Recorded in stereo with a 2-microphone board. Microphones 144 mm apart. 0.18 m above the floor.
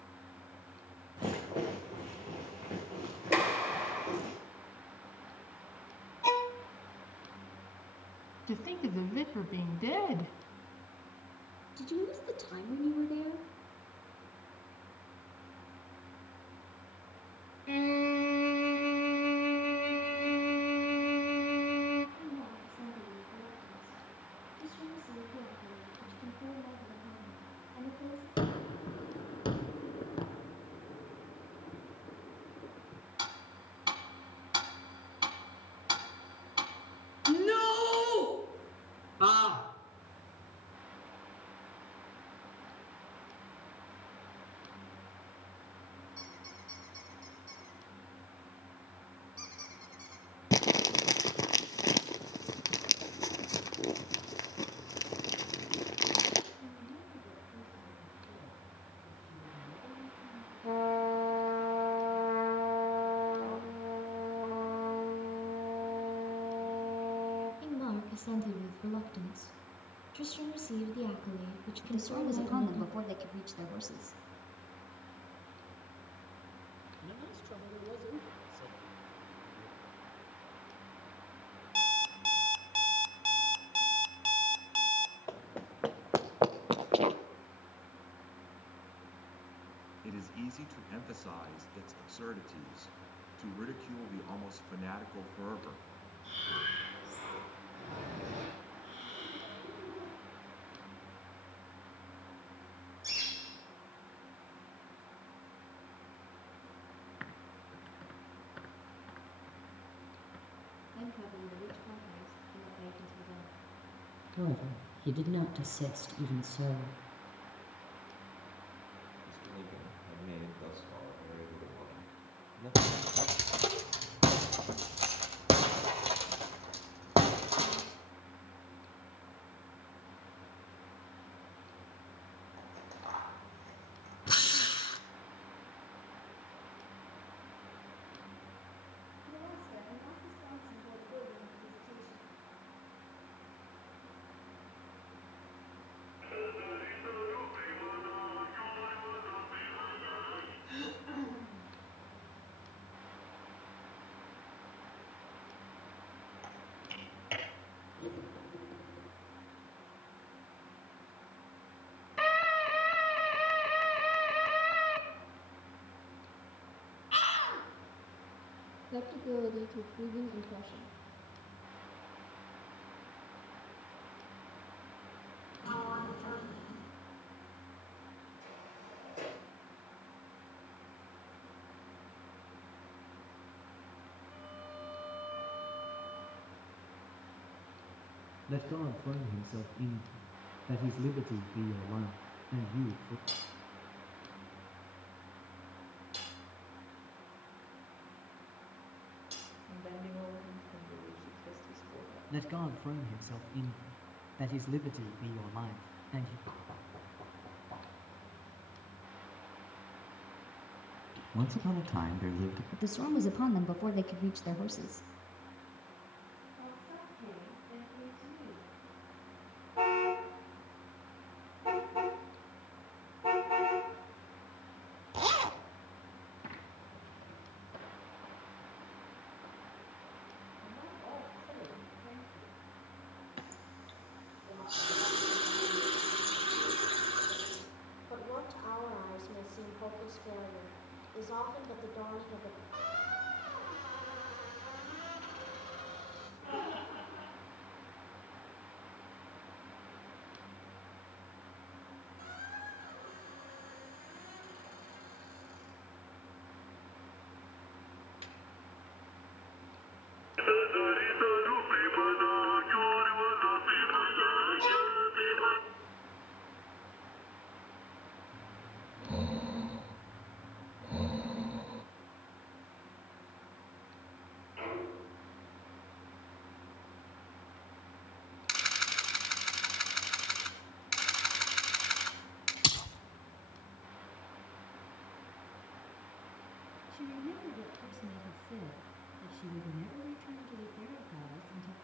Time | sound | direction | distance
1.2 | a rattle | 30° right (ahead or behind) | 8.5 m
3.3 | a clap | 15° right (ahead or behind) | 4 m
6.2 | a violin | 20° left (ahead or behind) | 1.1 m
8.5 | a woman speaking | 20° left (ahead or behind) | 1.2 m
11.8 | a woman speaking | 25° left (ahead or behind) | 1.7 m
17.7 | a violin | 75° left (ahead or behind) | 0.7 m
22.2 | a woman speaking | 10° right (ahead or behind) | 6.5 m
28.4 | a gunshot | 35° left (ahead or behind) | 1.2 m
33.2 | ticking | 35° right (ahead or behind) | 1.1 m
37.3 | a shout | 5° left (ahead or behind) | 2.5 m
39.2 | a scream | 45° right (ahead or behind) | 2 m
46.2 | a squeak | 25° right (ahead or behind) | 3.5 m
50.5 | crumpling | 25° left (ahead or behind) | 0.5 m
56.5 | a woman speaking | 5° right (ahead or behind) | 6 m
60.6 | a trumpet | 85° right | 5 m
67.6 | a woman speaking | 40° left (ahead or behind) | 1.9 m
71.8 | a woman speaking | 30° right (ahead or behind) | 1.9 m
77.0 | a man speaking | 40° right (ahead or behind) | 3 m
81.8 | an alarm clock | 40° right (ahead or behind) | 0.5 m
85.3 | running footsteps | 20° left (ahead or behind) | 0.6 m
90.0 | a man speaking | 5° right (ahead or behind) | 1.9 m
96.2 | breathing | 55° right (ahead or behind) | 9.5 m
103.0 | a bird | 25° right (ahead or behind) | 5 m
107.2 | typing on a keyboard | 5° right (ahead or behind) | 1.4 m
111.0 | a woman speaking | centre (ahead or behind) | 2.5 m
114.4 | a woman speaking | 50° right (ahead or behind) | 2.5 m
119.3 | a man speaking | 60° right (ahead or behind) | 4 m
122.8 | breaking glass | 45° right (ahead or behind) | 1.8 m
132.6 | scissors | 50° right (ahead or behind) | 2.5 m
134.3 | a drill | 35° left (ahead or behind) | 0.9 m
139.3 | a woman speaking | 55° right (ahead or behind) | 3.5 m
146.2 | singing | 10° right (ahead or behind) | 9.5 m
150.7 | throat clearing | centre (ahead or behind) | 7 m
156.4 | typing on a keyboard | 15° right (ahead or behind) | 5 m
158.0 | cutlery clinking | 35° left (ahead or behind) | 3.5 m
162.2 | a scream | 5° left (ahead or behind) | 1.5 m
167.1 | a scream | 45° left (ahead or behind) | 2 m
168.9 | a woman speaking | 35° right (ahead or behind) | 3.5 m
175.6 | a sliding door | 40° left (ahead or behind) | 1.1 m
178.4 | a sliding door | 60° right (ahead or behind) | 9 m
184.3 | a violin | 5° right (ahead or behind) | 2.5 m
188.5 | a man speaking | 15° right (ahead or behind) | 1.6 m
193.3 | hammering | 45° right (ahead or behind) | 5.5 m
199.7 | a woman speaking | 5° right (ahead or behind) | 4.5 m
202.3 | a man speaking | 15° right (ahead or behind) | 1.4 m
206.5 | knocking | 35° right (ahead or behind) | 2.5 m
211.3 | a man speaking | 20° right (ahead or behind) | 1.2 m
212.7 | a woman speaking | 30° left (ahead or behind) | 1.3 m
216.6 | a woman speaking | 65° right (ahead or behind) | 10 m
219.8 | a car horn | 45° right (ahead or behind) | 6 m
225.1 | a zipper | 45° right (ahead or behind) | 0.6 m
226.4 | typing on a keyboard | 80° right | 7 m
230.6 | a woman speaking | 15° right (ahead or behind) | 9.5 m
233.4 | a running tap | 40° right (ahead or behind) | 1.4 m
238.1 | a woman speaking | 40° left (ahead or behind) | 6 m
242.7 | a squeak | 55° right (ahead or behind) | 3 m
246.4 | laughter | 80° right | 9.5 m
252.2 | a squeak | 75° right (ahead or behind) | 3 m
258.2 | a snare drum | 45° right (ahead or behind) | 1.6 m
260.4 | singing | 10° right (ahead or behind) | 1.2 m
264.6 | a violin | 35° left (ahead or behind) | 7.5 m
268.3 | breathing | 10° right (ahead or behind) | 0.8 m
274.6 | a clunk | 70° right (ahead or behind) | 3.5 m
278.5 | a camera shutter | 5° left (ahead or behind) | 2 m
282.6 | a splash | 35° left (ahead or behind) | 0.8 m
286.9 | a woman speaking | 10° right (ahead or behind) | 4.5 m